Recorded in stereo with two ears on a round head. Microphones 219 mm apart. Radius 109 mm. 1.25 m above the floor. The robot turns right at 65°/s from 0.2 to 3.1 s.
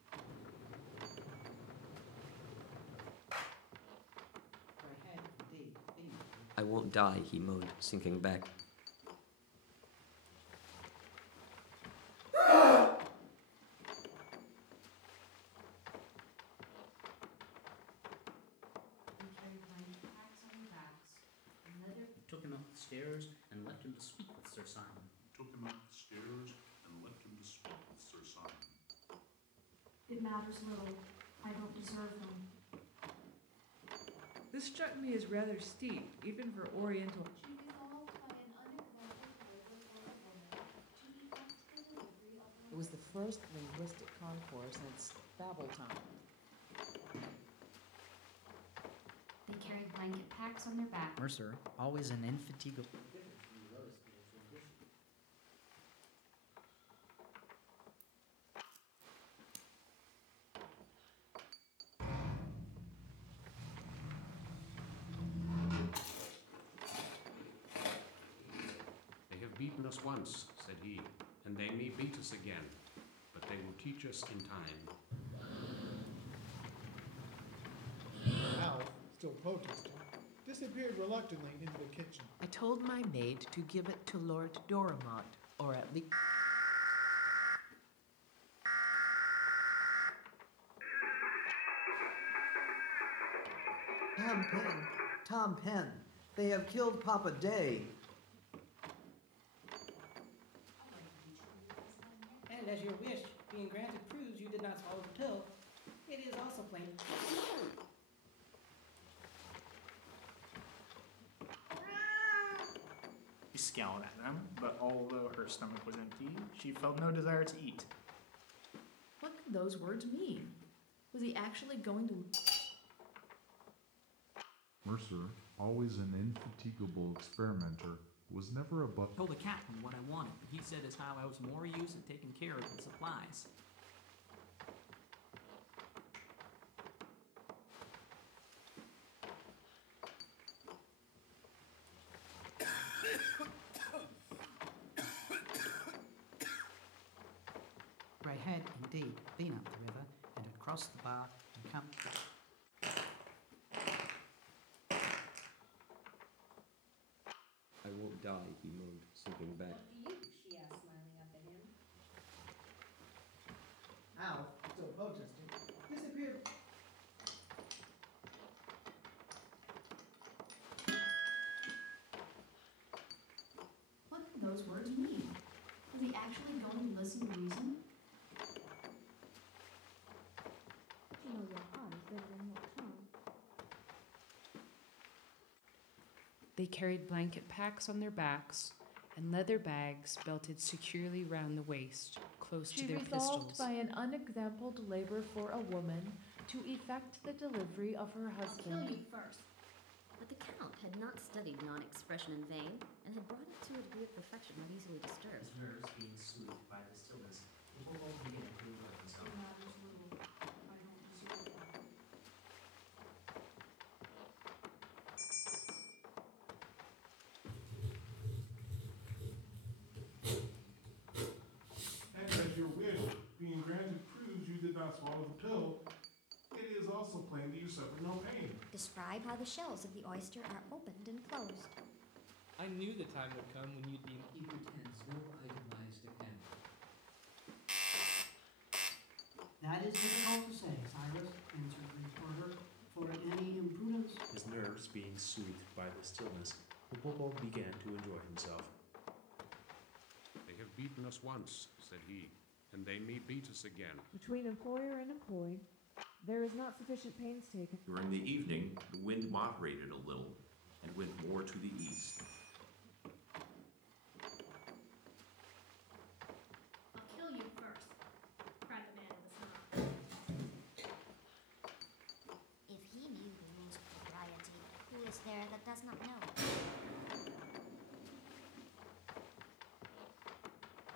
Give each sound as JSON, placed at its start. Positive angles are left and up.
{"t": 3.3, "sound": "a clap", "side_deg": -25, "distance_m": 5.0}
{"t": 4.8, "sound": "a man speaking", "side_deg": -25, "distance_m": 3.0}
{"t": 6.6, "sound": "a man speaking", "side_deg": 55, "distance_m": 0.6}
{"t": 12.3, "sound": "a scream", "side_deg": -40, "distance_m": 4.0}
{"t": 19.2, "sound": "a woman speaking", "side_deg": -65, "distance_m": 4.5}
{"t": 22.2, "sound": "a man speaking", "side_deg": 40, "distance_m": 1.3}
{"t": 25.2, "sound": "a man speaking", "side_deg": 75, "distance_m": 3.0}
{"t": 30.1, "sound": "a woman speaking", "side_deg": -85, "distance_m": 5.5}
{"t": 34.5, "sound": "a woman speaking", "side_deg": -45, "distance_m": 1.2}
{"t": 37.4, "sound": "a woman speaking", "side_deg": -85, "distance_m": 5.5}
{"t": 42.7, "sound": "a woman speaking", "side_deg": -15, "distance_m": 1.1}
{"t": 47.1, "sound": "a gunshot", "side_deg": -20, "distance_m": 3.5}
{"t": 49.5, "sound": "a woman speaking", "side_deg": -85, "distance_m": 1.9}
{"t": 51.2, "sound": "a man speaking", "side_deg": 50, "distance_m": 0.6}
{"t": 52.9, "sound": "a man speaking", "side_deg": -15, "distance_m": 3.5}
{"t": 58.0, "sound": "scissors", "side_deg": -60, "distance_m": 0.9}
{"t": 62.0, "sound": "a sliding door", "side_deg": -85, "distance_m": 3.0}
{"t": 66.0, "sound": "chewing", "side_deg": 85, "distance_m": 2.5}
{"t": 69.3, "sound": "a man speaking", "side_deg": 65, "distance_m": 1.3}
{"t": 75.1, "sound": "breathing", "side_deg": -55, "distance_m": 3.5}
{"t": 78.5, "sound": "a man speaking", "side_deg": -30, "distance_m": 1.2}
{"t": 82.4, "sound": "a woman speaking", "side_deg": 75, "distance_m": 0.6}
{"t": 86.1, "sound": "an alarm", "side_deg": -15, "distance_m": 0.7}
{"t": 90.8, "sound": "singing", "side_deg": 45, "distance_m": 1.8}
{"t": 94.2, "sound": "a man speaking", "side_deg": 15, "distance_m": 1.2}
{"t": 100.8, "sound": "a woman speaking", "side_deg": -80, "distance_m": 6.0}
{"t": 102.5, "sound": "a man speaking", "side_deg": 30, "distance_m": 2.5}
{"t": 107.0, "sound": "a zipper", "side_deg": 85, "distance_m": 0.5}
{"t": 111.7, "sound": "a cat meowing", "side_deg": -40, "distance_m": 1.0}
{"t": 113.5, "sound": "a man speaking", "side_deg": 80, "distance_m": 1.2}
{"t": 119.2, "sound": "a woman speaking", "side_deg": 50, "distance_m": 1.3}
{"t": 122.3, "sound": "a bell", "side_deg": 75, "distance_m": 1.9}
{"t": 124.8, "sound": "a man speaking", "side_deg": -70, "distance_m": 0.6}
{"t": 129.2, "sound": "a man speaking", "side_deg": 70, "distance_m": 1.0}
{"t": 136.1, "sound": "a finger snap", "side_deg": -65, "distance_m": 4.0}
{"t": 142.6, "sound": "a cough", "side_deg": 35, "distance_m": 0.8}
{"t": 148.2, "sound": "a man speaking", "side_deg": -75, "distance_m": 0.9}
{"t": 151.9, "sound": "a crack", "side_deg": -30, "distance_m": 1.6}
{"t": 157.8, "sound": "a man speaking", "side_deg": -40, "distance_m": 0.6}
{"t": 159.7, "sound": "a woman speaking", "side_deg": -30, "distance_m": 4.0}
{"t": 164.2, "sound": "a man speaking", "side_deg": -50, "distance_m": 3.0}
{"t": 166.4, "sound": "keys jangling", "side_deg": -15, "distance_m": 1.3}
{"t": 170.9, "sound": "a guitar", "side_deg": -45, "distance_m": 0.9}
{"t": 174.1, "sound": "a woman speaking", "side_deg": -75, "distance_m": 3.0}
{"t": 181.1, "sound": "a woman speaking", "side_deg": -15, "distance_m": 1.1}
{"t": 186.6, "sound": "a woman speaking", "side_deg": 30, "distance_m": 0.7}
{"t": 192.7, "sound": "a woman speaking", "side_deg": -5, "distance_m": 1.2}
{"t": 198.5, "sound": "a woman speaking", "side_deg": -20, "distance_m": 2.0}
{"t": 200.2, "sound": "a woman speaking", "side_deg": -55, "distance_m": 0.9}
{"t": 205.4, "sound": "a man speaking", "side_deg": -75, "distance_m": 6.0}
{"t": 209.2, "sound": "a woman speaking", "side_deg": -85, "distance_m": 5.0}
{"t": 215.2, "sound": "a bell", "side_deg": 65, "distance_m": 3.0}
{"t": 217.5, "sound": "writing", "side_deg": -60, "distance_m": 3.5}
{"t": 222.1, "sound": "a man speaking", "side_deg": -75, "distance_m": 4.0}
{"t": 228.7, "sound": "a woman speaking", "side_deg": 0, "distance_m": 1.3}
{"t": 232.6, "sound": "a man speaking", "side_deg": -25, "distance_m": 1.2}
{"t": 234.3, "sound": "a man speaking", "side_deg": -20, "distance_m": 2.5}
{"t": 237.7, "sound": "a doorbell", "side_deg": -5, "distance_m": 0.6}
{"t": 239.6, "sound": "a man speaking", "side_deg": 75, "distance_m": 3.0}
{"t": 244.3, "sound": "a man speaking", "side_deg": -30, "distance_m": 1.4}
{"t": 250.5, "sound": "a man speaking", "side_deg": 50, "distance_m": 0.8}
{"t": 254.1, "sound": "a woman speaking", "side_deg": 30, "distance_m": 0.5}
{"t": 257.9, "sound": "a man speaking", "side_deg": -60, "distance_m": 1.3}
{"t": 261.8, "sound": "a bell", "side_deg": -85, "distance_m": 5.5}
{"t": 266.9, "sound": "a woman speaking", "side_deg": -45, "distance_m": 3.0}
{"t": 269.7, "sound": "a thud", "side_deg": -45, "distance_m": 2.5}
{"t": 272.7, "sound": "a woman speaking", "side_deg": 80, "distance_m": 1.3}
{"t": 276.4, "sound": "a gunshot", "side_deg": -50, "distance_m": 4.0}